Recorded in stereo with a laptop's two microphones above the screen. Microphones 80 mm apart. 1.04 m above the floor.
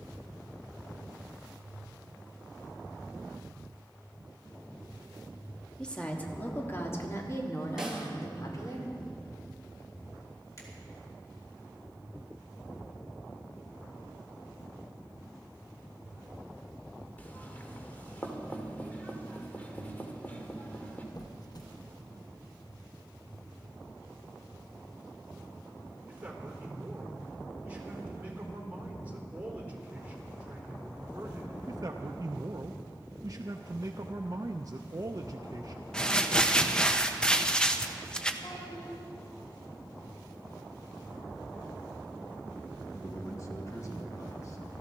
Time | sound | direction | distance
5.8 | a woman speaking | 10° left (ahead or behind) | 1.8 m
7.8 | a snare drum | 5° right (ahead or behind) | 3 m
10.6 | a finger snap | 40° left (ahead or behind) | 2.5 m
17.2 | knocking | 20° left (ahead or behind) | 2 m
21.1 | a squeak | 55° left (ahead or behind) | 0.9 m
26.1 | a man speaking | 20° right (ahead or behind) | 3.5 m
31.7 | a man speaking | 45° right (ahead or behind) | 0.7 m
35.9 | crumpling | 10° left (ahead or behind) | 0.9 m
38.4 | a child speaking | 55° left (ahead or behind) | 3.5 m
42.9 | a man speaking | 40° left (ahead or behind) | 1.5 m